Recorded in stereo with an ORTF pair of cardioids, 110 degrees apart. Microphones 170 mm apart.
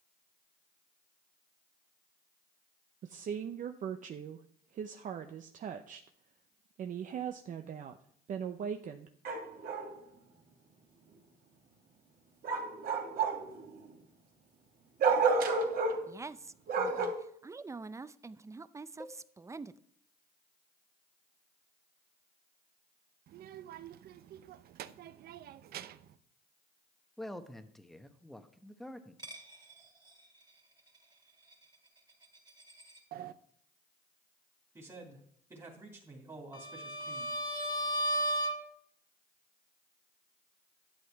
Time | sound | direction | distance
3.0 | a woman speaking | 50° right | 0.7 m
9.2 | a dog barking | 65° right | 2.5 m
16.1 | a woman speaking | 15° right | 0.5 m
19.0 | a cowbell | straight ahead | 1.0 m
23.3 | a child speaking | 65° right | 0.7 m
27.2 | a man speaking | straight ahead | 1.1 m
29.2 | a dropped coin | 25° right | 2.5 m
33.1 | a sliding door | 65° right | 0.6 m
34.8 | a man speaking | 20° right | 2.5 m
36.5 | a violin | 25° left | 1.8 m